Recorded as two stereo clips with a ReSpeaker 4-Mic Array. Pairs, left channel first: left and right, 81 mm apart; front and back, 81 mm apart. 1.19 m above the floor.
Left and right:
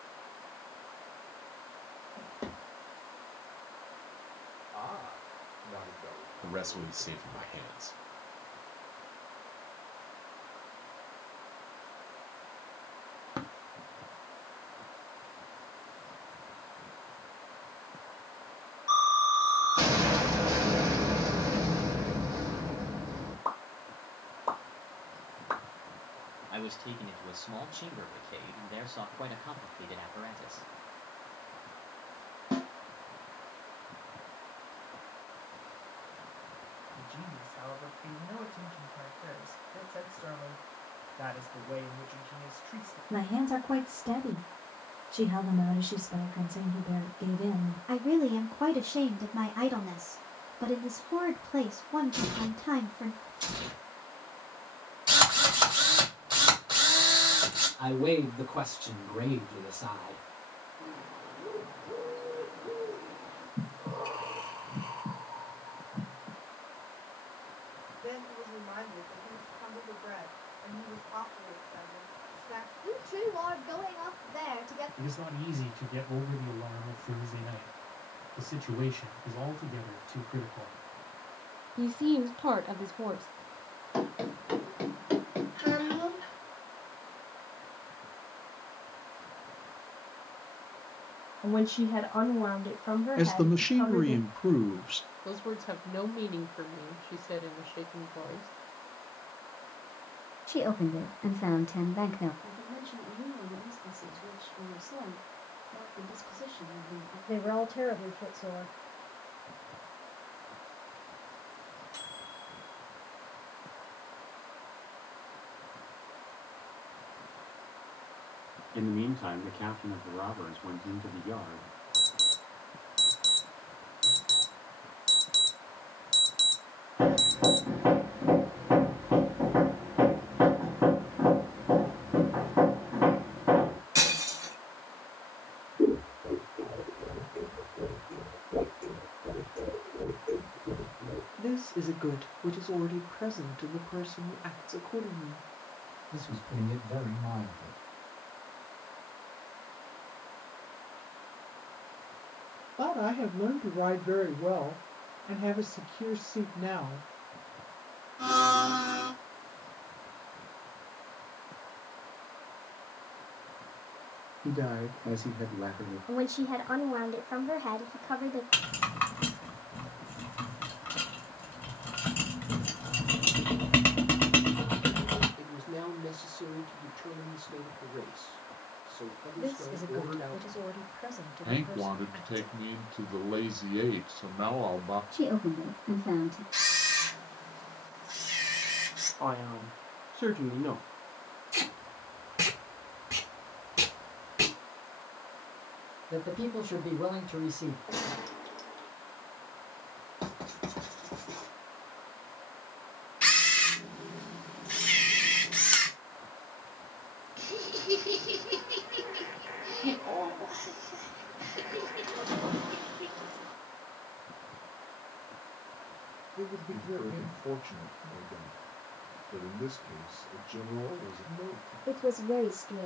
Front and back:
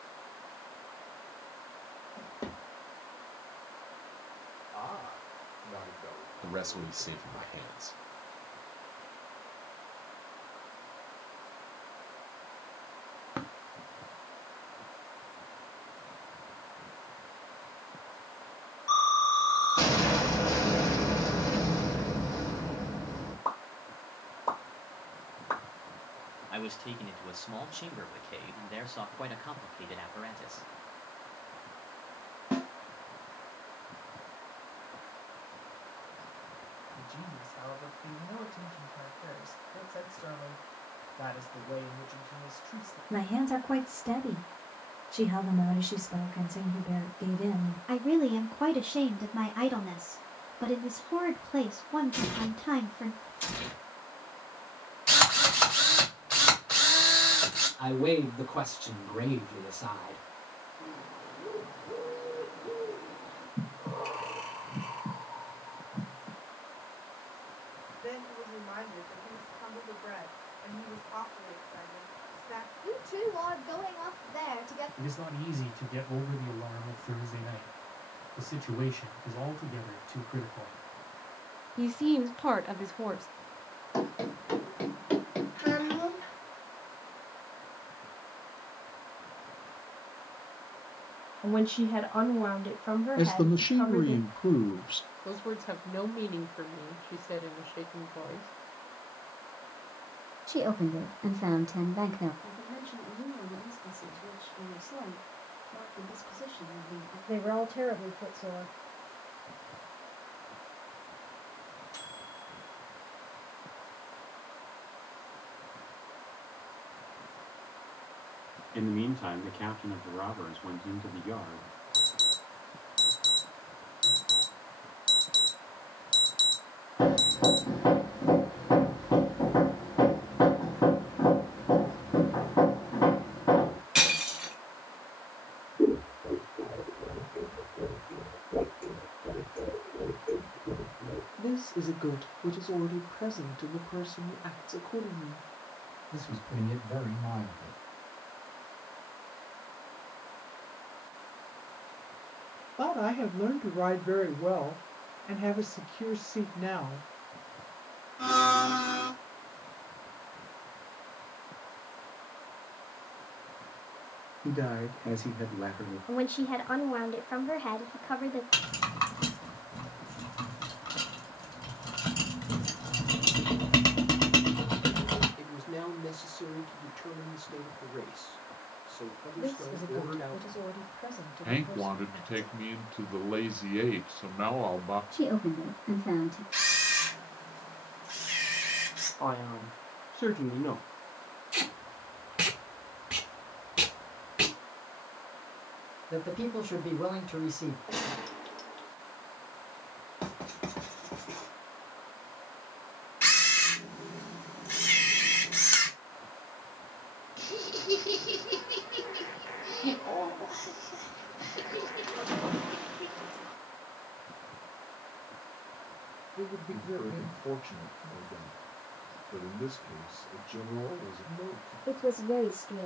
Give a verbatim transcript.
The rest will be safe in my hands. I was taken into a small chamber of the cave and there saw quite a complicated apparatus. Genius, however, paid no attention to my prayers. It said sternly, "That is the way in which a genius treats the..." My hands are quite steady. She held them out as she spoke, and Saint Hubert gave in. I really am quite ashamed of my idleness, but in this horrid place one can find time for... I waved the question gravely aside. Then he was reminded that he was tumbled of bread, and he was awfully excited. Snack, you two are going up there to get... It is not easy to get over the alarm of Thursday night. The situation is altogether too critical. He seems part of his horse. Come. And when she had unwound it from her As head... As the machinery improves... Those words have no meaning for me, she said in a shaking voice. She opened it and found ten banknotes. I could mention innumerable instances which, although slight, marked the disposition of these... They were all terribly footsore. In the meantime, the captain of the robbers went into the yard. This is a good which is already present in the person who acts accordingly. This was putting it very mildly. But I have learned to ride very well, and have a secure seat now. He died as he had latterly. When she had unwound it from her head, he covered the... It was now necessary to determine the state of the race. So Featherstone ordered out... Which is already present in Hank the wanted to take me into the Lazy Eight, so now I'll buy... She opened it and found... I am. Certainly not. That the people should be willing to receive. It would be very unfortunate, no doubt, but in this case, a general was of no consequence. It was very strange.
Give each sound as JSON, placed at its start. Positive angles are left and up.
{"t": 2.2, "sound": "a drawer", "azimuth_deg": -40, "distance_m": 1.2}
{"t": 4.7, "sound": "a man speaking", "azimuth_deg": -45, "distance_m": 1.2}
{"t": 6.4, "sound": "a man speaking", "azimuth_deg": -140, "distance_m": 0.7}
{"t": 13.4, "sound": "tapping", "azimuth_deg": -115, "distance_m": 0.7}
{"t": 18.9, "sound": "an explosion", "azimuth_deg": -45, "distance_m": 1.7}
{"t": 23.4, "sound": "a pop", "azimuth_deg": -50, "distance_m": 1.6}
{"t": 26.5, "sound": "a man speaking", "azimuth_deg": -80, "distance_m": 1.0}
{"t": 32.5, "sound": "a snare drum", "azimuth_deg": -110, "distance_m": 1.3}
{"t": 37.0, "sound": "a man speaking", "azimuth_deg": -25, "distance_m": 1.2}
{"t": 43.1, "sound": "a woman speaking", "azimuth_deg": -95, "distance_m": 2.0}
{"t": 47.9, "sound": "a woman speaking", "azimuth_deg": -110, "distance_m": 0.6}
{"t": 52.1, "sound": "tearing paper", "azimuth_deg": -65, "distance_m": 1.5}
{"t": 55.1, "sound": "a drill", "azimuth_deg": -80, "distance_m": 2.0}
{"t": 57.8, "sound": "a man speaking", "azimuth_deg": -75, "distance_m": 1.5}
{"t": 60.8, "sound": "a bird", "azimuth_deg": -40, "distance_m": 1.5}
{"t": 63.6, "sound": "breathing", "azimuth_deg": -95, "distance_m": 1.8}
{"t": 68.0, "sound": "a woman speaking", "azimuth_deg": -60, "distance_m": 2.0}
{"t": 72.8, "sound": "a woman speaking", "azimuth_deg": -45, "distance_m": 1.4}
{"t": 75.0, "sound": "a man speaking", "azimuth_deg": -55, "distance_m": 2.0}
{"t": 81.8, "sound": "a woman speaking", "azimuth_deg": -95, "distance_m": 0.5}
{"t": 83.9, "sound": "running footsteps", "azimuth_deg": -20, "distance_m": 1.6}
{"t": 85.5, "sound": "a child speaking", "azimuth_deg": -55, "distance_m": 1.5}
{"t": 91.4, "sound": "a woman speaking", "azimuth_deg": 70, "distance_m": 0.7}
{"t": 93.2, "sound": "a man speaking", "azimuth_deg": 5, "distance_m": 0.5}
{"t": 95.2, "sound": "a woman speaking", "azimuth_deg": 50, "distance_m": 0.6}
{"t": 100.5, "sound": "a woman speaking", "azimuth_deg": 140, "distance_m": 0.6}
{"t": 102.4, "sound": "a woman speaking", "azimuth_deg": -65, "distance_m": 1.9}
{"t": 107.3, "sound": "a woman speaking", "azimuth_deg": 135, "distance_m": 0.6}
{"t": 111.9, "sound": "a microwave", "azimuth_deg": -45, "distance_m": 1.2}
{"t": 118.7, "sound": "a man speaking", "azimuth_deg": -95, "distance_m": 1.9}
{"t": 121.9, "sound": "an alarm", "azimuth_deg": 10, "distance_m": 0.8}
{"t": 127.0, "sound": "hammering", "azimuth_deg": -35, "distance_m": 0.7}
{"t": 133.9, "sound": "breaking glass", "azimuth_deg": -100, "distance_m": 0.7}
{"t": 135.8, "sound": "scissors", "azimuth_deg": -65, "distance_m": 1.1}
{"t": 141.4, "sound": "a woman speaking", "azimuth_deg": 15, "distance_m": 0.6}
{"t": 146.1, "sound": "a man speaking", "azimuth_deg": -80, "distance_m": 2.5}
{"t": 152.8, "sound": "a woman speaking", "azimuth_deg": -90, "distance_m": 1.7}
{"t": 158.2, "sound": "a blender", "azimuth_deg": -75, "distance_m": 1.8}
{"t": 164.4, "sound": "a man speaking", "azimuth_deg": -75, "distance_m": 1.2}
{"t": 166.1, "sound": "a woman speaking", "azimuth_deg": -60, "distance_m": 0.6}
{"t": 168.5, "sound": "a rattle", "azimuth_deg": 25, "distance_m": 0.9}
{"t": 175.4, "sound": "a man speaking", "azimuth_deg": -90, "distance_m": 1.0}
{"t": 179.4, "sound": "a woman speaking", "azimuth_deg": 0, "distance_m": 0.8}
{"t": 181.4, "sound": "a man speaking", "azimuth_deg": -105, "distance_m": 0.7}
{"t": 185.1, "sound": "a woman speaking", "azimuth_deg": -45, "distance_m": 2.0}
{"t": 186.5, "sound": "a camera shutter", "azimuth_deg": -105, "distance_m": 1.4}
{"t": 189.2, "sound": "a man speaking", "azimuth_deg": -45, "distance_m": 0.8}
{"t": 191.5, "sound": "tape being pulled", "azimuth_deg": -110, "distance_m": 1.0}
{"t": 196.1, "sound": "a man speaking", "azimuth_deg": -90, "distance_m": 2.5}
{"t": 197.9, "sound": "a gunshot", "azimuth_deg": 80, "distance_m": 0.8}
{"t": 200.2, "sound": "writing", "azimuth_deg": -75, "distance_m": 1.9}
{"t": 203.2, "sound": "a camera shutter", "azimuth_deg": 30, "distance_m": 0.8}
{"t": 207.4, "sound": "laughter", "azimuth_deg": -40, "distance_m": 1.0}
{"t": 212.1, "sound": "a splash", "azimuth_deg": -105, "distance_m": 0.6}
{"t": 216.4, "sound": "a man speaking", "azimuth_deg": -95, "distance_m": 1.4}
{"t": 221.9, "sound": "a woman speaking", "azimuth_deg": -60, "distance_m": 0.9}